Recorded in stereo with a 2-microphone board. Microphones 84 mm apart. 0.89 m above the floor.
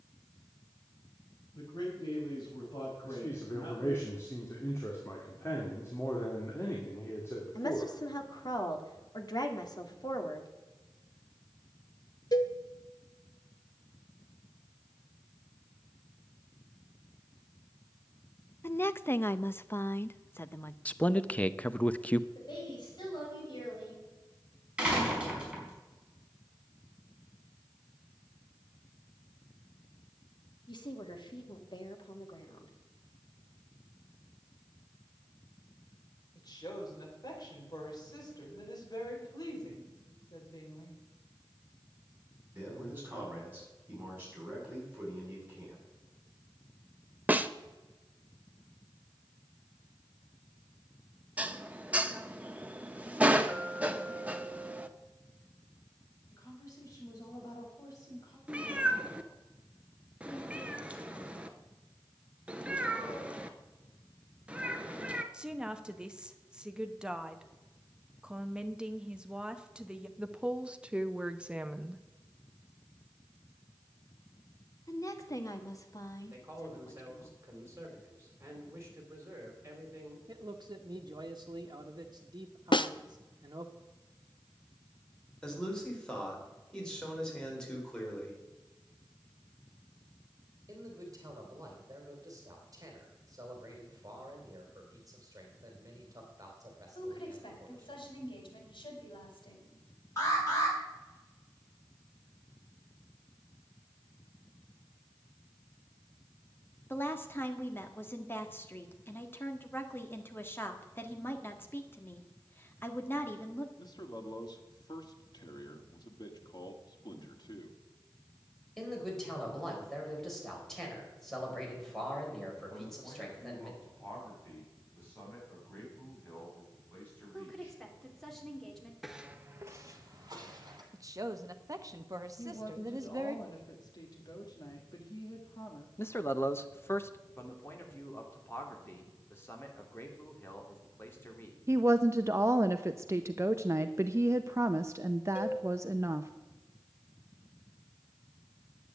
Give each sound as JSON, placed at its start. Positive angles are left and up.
{"t": 1.5, "sound": "a man speaking", "side_deg": 50, "distance_m": 5.5}
{"t": 3.0, "sound": "a man speaking", "side_deg": 30, "distance_m": 2.5}
{"t": 7.5, "sound": "a woman speaking", "side_deg": 55, "distance_m": 1.7}
{"t": 12.3, "sound": "a cowbell", "side_deg": 55, "distance_m": 1.0}
{"t": 18.6, "sound": "a woman speaking", "side_deg": 30, "distance_m": 0.5}
{"t": 20.9, "sound": "a man speaking", "side_deg": 15, "distance_m": 0.6}
{"t": 22.4, "sound": "a woman speaking", "side_deg": 60, "distance_m": 6.0}
{"t": 24.8, "sound": "a door slam", "side_deg": -15, "distance_m": 4.5}
{"t": 30.7, "sound": "a woman speaking", "side_deg": 70, "distance_m": 2.0}
{"t": 36.4, "sound": "a woman speaking", "side_deg": 50, "distance_m": 4.5}
{"t": 42.5, "sound": "a man speaking", "side_deg": -20, "distance_m": 7.5}
{"t": 47.3, "sound": "a snare drum", "side_deg": -20, "distance_m": 0.6}
{"t": 51.4, "sound": "dishes clattering", "side_deg": -15, "distance_m": 0.8}
{"t": 56.3, "sound": "a woman speaking", "side_deg": 40, "distance_m": 6.0}
{"t": 58.5, "sound": "a cat meowing", "side_deg": -15, "distance_m": 1.0}
{"t": 65.3, "sound": "a woman speaking", "side_deg": -10, "distance_m": 0.9}
{"t": 70.2, "sound": "a woman speaking", "side_deg": -15, "distance_m": 0.7}
{"t": 74.9, "sound": "a woman speaking", "side_deg": 45, "distance_m": 1.6}
{"t": 76.3, "sound": "a man speaking", "side_deg": -30, "distance_m": 4.0}
{"t": 80.3, "sound": "a man speaking", "side_deg": -55, "distance_m": 1.0}
{"t": 82.7, "sound": "a snare drum", "side_deg": 70, "distance_m": 0.5}
{"t": 85.4, "sound": "a man speaking", "side_deg": 10, "distance_m": 4.0}
{"t": 90.7, "sound": "a man speaking", "side_deg": -45, "distance_m": 2.5}
{"t": 97.0, "sound": "a woman speaking", "side_deg": 80, "distance_m": 4.5}
{"t": 100.2, "sound": "an alarm", "side_deg": 35, "distance_m": 7.0}
{"t": 106.9, "sound": "a woman speaking", "side_deg": 25, "distance_m": 1.6}
{"t": 113.8, "sound": "a man speaking", "side_deg": 60, "distance_m": 1.6}
{"t": 118.8, "sound": "a man speaking", "side_deg": 5, "distance_m": 5.0}
{"t": 122.7, "sound": "a man speaking", "side_deg": 20, "distance_m": 7.0}
{"t": 127.3, "sound": "a woman speaking", "side_deg": 5, "distance_m": 3.0}
{"t": 129.0, "sound": "footsteps", "side_deg": 0, "distance_m": 0.9}
{"t": 130.9, "sound": "a woman speaking", "side_deg": -45, "distance_m": 1.1}
{"t": 132.4, "sound": "a woman speaking", "side_deg": 55, "distance_m": 1.6}
{"t": 136.0, "sound": "a man speaking", "side_deg": 30, "distance_m": 0.8}
{"t": 137.4, "sound": "a man speaking", "side_deg": 25, "distance_m": 2.5}
{"t": 141.7, "sound": "a woman speaking", "side_deg": -35, "distance_m": 0.6}
{"t": 145.3, "sound": "a cowbell", "side_deg": -20, "distance_m": 1.7}